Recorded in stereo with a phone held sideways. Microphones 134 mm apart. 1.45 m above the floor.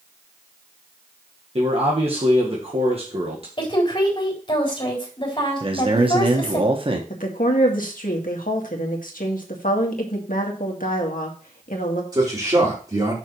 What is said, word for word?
They were obviously of the chorus girl. It concretely illustrates the fact As that there is an end to all things. At the corner of the street, they halted and exchanged the following enigmatical dialogue in a look. Such a shot, the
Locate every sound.
1.6 s a man speaking: 45° right (ahead or behind), 1.7 m
3.6 s a woman speaking: 35° left (ahead or behind), 3.5 m
5.6 s a man speaking: 40° right (ahead or behind), 1.2 m
7.1 s a woman speaking: 80° left, 2.0 m
12.1 s a man speaking: 30° right (ahead or behind), 3.5 m